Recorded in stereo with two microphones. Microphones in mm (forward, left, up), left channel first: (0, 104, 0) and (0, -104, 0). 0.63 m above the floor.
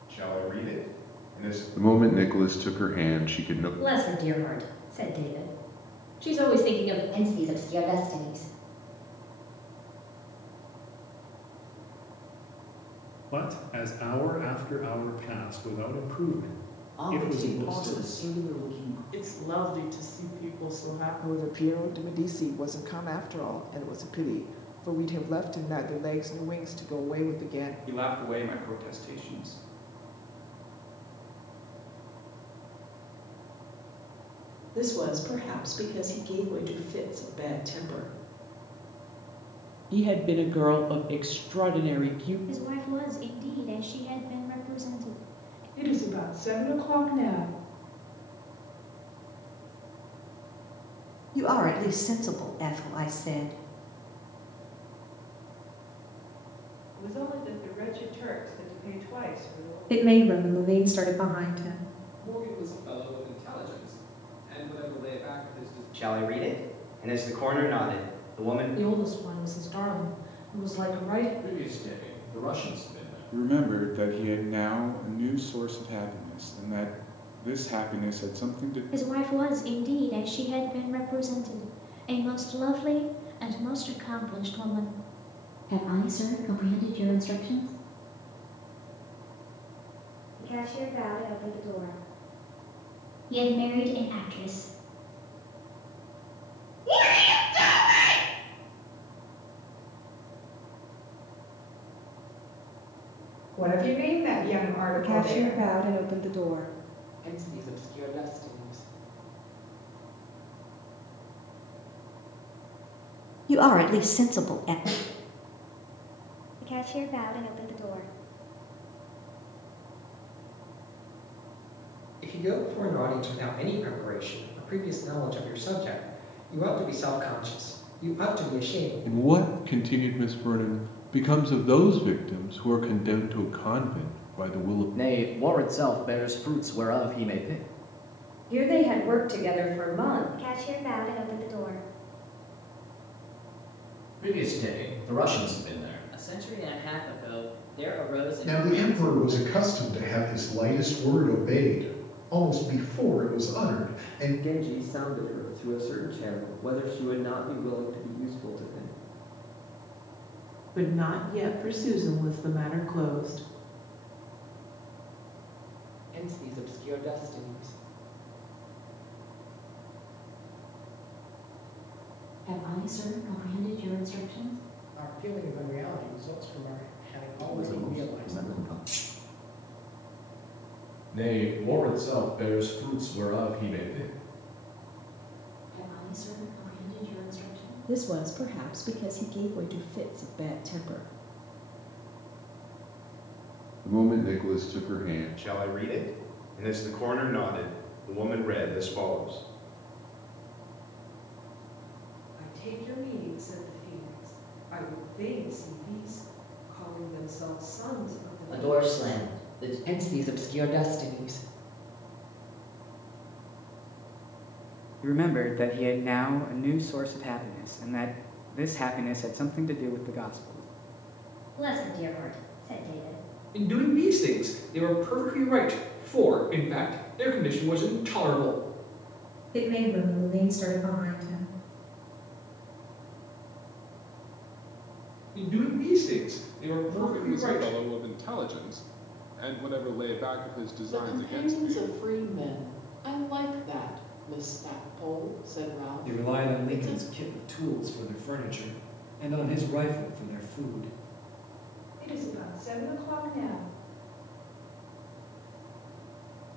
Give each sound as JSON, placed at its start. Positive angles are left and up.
{"t": 0.1, "sound": "a man speaking", "side_deg": 35, "distance_m": 2.5}
{"t": 1.8, "sound": "a man speaking", "side_deg": 10, "distance_m": 0.6}
{"t": 3.8, "sound": "a woman speaking", "side_deg": 55, "distance_m": 1.6}
{"t": 7.1, "sound": "a woman speaking", "side_deg": -10, "distance_m": 3.0}
{"t": 13.3, "sound": "a man speaking", "side_deg": 40, "distance_m": 1.0}
{"t": 17.0, "sound": "a man speaking", "side_deg": 0, "distance_m": 1.3}
{"t": 19.1, "sound": "a woman speaking", "side_deg": 65, "distance_m": 1.4}
{"t": 21.2, "sound": "a woman speaking", "side_deg": 20, "distance_m": 0.6}
{"t": 27.9, "sound": "a man speaking", "side_deg": -25, "distance_m": 1.2}
{"t": 34.8, "sound": "a woman speaking", "side_deg": -20, "distance_m": 1.5}
{"t": 39.9, "sound": "a woman speaking", "side_deg": -25, "distance_m": 0.6}
{"t": 42.5, "sound": "a woman speaking", "side_deg": -35, "distance_m": 0.9}
{"t": 45.8, "sound": "a woman speaking", "side_deg": 50, "distance_m": 1.5}
{"t": 51.4, "sound": "a woman speaking", "side_deg": 20, "distance_m": 0.9}
{"t": 57.0, "sound": "a woman speaking", "side_deg": 30, "distance_m": 2.5}
{"t": 59.9, "sound": "a woman speaking", "side_deg": -5, "distance_m": 1.0}
{"t": 62.2, "sound": "a man speaking", "side_deg": 5, "distance_m": 3.0}
{"t": 65.9, "sound": "a man speaking", "side_deg": -5, "distance_m": 1.9}
{"t": 68.8, "sound": "a woman speaking", "side_deg": 20, "distance_m": 1.9}
{"t": 71.4, "sound": "a man speaking", "side_deg": 20, "distance_m": 1.5}
{"t": 73.3, "sound": "a man speaking", "side_deg": -30, "distance_m": 0.7}
{"t": 78.9, "sound": "a woman speaking", "side_deg": 0, "distance_m": 1.3}
{"t": 85.7, "sound": "a woman speaking", "side_deg": 45, "distance_m": 0.8}
{"t": 90.4, "sound": "a woman speaking", "side_deg": 65, "distance_m": 1.5}
{"t": 93.3, "sound": "a woman speaking", "side_deg": 30, "distance_m": 3.5}
{"t": 96.9, "sound": "a shout", "side_deg": 25, "distance_m": 1.1}
{"t": 103.6, "sound": "a woman speaking", "side_deg": 40, "distance_m": 2.0}
{"t": 105.0, "sound": "a woman speaking", "side_deg": -30, "distance_m": 0.6}
{"t": 107.2, "sound": "a woman speaking", "side_deg": 15, "distance_m": 1.8}
{"t": 113.5, "sound": "a woman speaking", "side_deg": 25, "distance_m": 0.6}
{"t": 114.8, "sound": "a snare drum", "side_deg": 15, "distance_m": 2.5}
{"t": 116.6, "sound": "a woman speaking", "side_deg": 30, "distance_m": 0.7}
{"t": 122.2, "sound": "a man speaking", "side_deg": 60, "distance_m": 2.0}
{"t": 129.1, "sound": "a man speaking", "side_deg": 25, "distance_m": 0.6}
{"t": 134.9, "sound": "a man speaking", "side_deg": 10, "distance_m": 0.7}
{"t": 138.5, "sound": "a woman speaking", "side_deg": -10, "distance_m": 1.5}
{"t": 140.3, "sound": "a woman speaking", "side_deg": 5, "distance_m": 2.0}
{"t": 144.2, "sound": "a man speaking", "side_deg": -15, "distance_m": 3.0}
{"t": 146.1, "sound": "a man speaking", "side_deg": 25, "distance_m": 1.2}
{"t": 148.4, "sound": "a man speaking", "side_deg": 20, "distance_m": 2.5}
{"t": 154.4, "sound": "a man speaking", "side_deg": 25, "distance_m": 1.1}
{"t": 160.8, "sound": "a woman speaking", "side_deg": -5, "distance_m": 1.7}
{"t": 166.1, "sound": "a woman speaking", "side_deg": -30, "distance_m": 0.9}
{"t": 172.4, "sound": "a woman speaking", "side_deg": 15, "distance_m": 2.5}
{"t": 175.0, "sound": "a man speaking", "side_deg": 45, "distance_m": 1.4}
{"t": 177.4, "sound": "a man speaking", "side_deg": -15, "distance_m": 1.1}
{"t": 178.9, "sound": "a dropped coin", "side_deg": 10, "distance_m": 3.0}
{"t": 181.1, "sound": "a man speaking", "side_deg": 70, "distance_m": 2.5}
{"t": 185.7, "sound": "a woman speaking", "side_deg": 75, "distance_m": 2.0}
{"t": 187.9, "sound": "a woman speaking", "side_deg": -20, "distance_m": 0.6}
{"t": 193.8, "sound": "a man speaking", "side_deg": -20, "distance_m": 0.7}
{"t": 195.4, "sound": "a man speaking", "side_deg": 0, "distance_m": 1.8}
{"t": 202.4, "sound": "a woman speaking", "side_deg": 55, "distance_m": 1.9}
{"t": 208.5, "sound": "a man speaking", "side_deg": 25, "distance_m": 3.0}
{"t": 209.9, "sound": "a woman speaking", "side_deg": 50, "distance_m": 1.3}
{"t": 215.0, "sound": "a man speaking", "side_deg": 10, "distance_m": 0.6}
{"t": 221.6, "sound": "a woman speaking", "side_deg": 20, "distance_m": 3.0}
{"t": 223.5, "sound": "a man speaking", "side_deg": -5, "distance_m": 2.5}
{"t": 229.5, "sound": "a woman speaking", "side_deg": -5, "distance_m": 3.5}
{"t": 235.3, "sound": "a man speaking", "side_deg": 50, "distance_m": 2.5}
{"t": 236.9, "sound": "a man speaking", "side_deg": -20, "distance_m": 0.7}
{"t": 240.9, "sound": "a woman speaking", "side_deg": -25, "distance_m": 1.4}
{"t": 246.1, "sound": "a man speaking", "side_deg": 40, "distance_m": 1.4}
{"t": 252.0, "sound": "a woman speaking", "side_deg": 50, "distance_m": 3.0}